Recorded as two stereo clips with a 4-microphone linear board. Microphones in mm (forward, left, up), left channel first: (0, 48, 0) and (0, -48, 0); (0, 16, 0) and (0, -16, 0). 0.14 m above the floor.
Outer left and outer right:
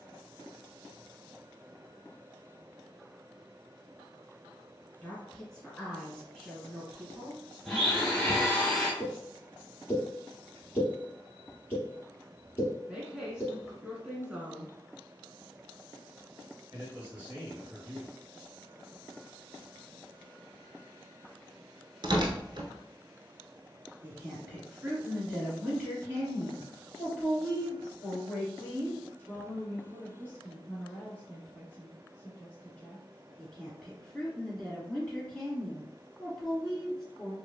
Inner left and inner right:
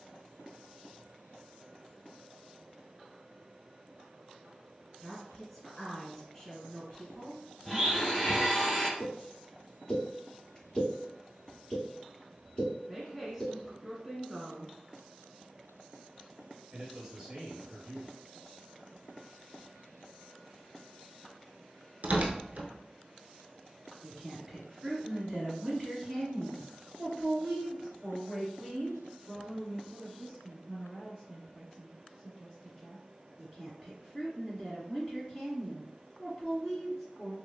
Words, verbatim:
That kid's eyes show no people. Make haste and put your things on. And it was the same for you. You can't pick fruit in the dead of winter, can you? Or pull weeds, or rake weeds. Well, you could have just when a rattlesnake bites you, suggested Jack. You can't pick fruit in the dead of winter, can you? Or pull weeds, or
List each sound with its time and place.
5.0 s a woman speaking: 5° left (ahead or behind), 1.7 m
7.7 s a blender: 5° left (ahead or behind), 1.6 m
9.0 s a pop: 25° left (ahead or behind), 1.3 m
12.9 s a woman speaking: 10° right (ahead or behind), 1.3 m
16.7 s a man speaking: 15° right (ahead or behind), 1.8 m
22.0 s tearing paper: 55° right (ahead or behind), 0.6 m
24.0 s a woman speaking: 20° right (ahead or behind), 2.0 m
29.2 s a woman speaking: 10° left (ahead or behind), 2.0 m
33.4 s a woman speaking: 5° left (ahead or behind), 2.0 m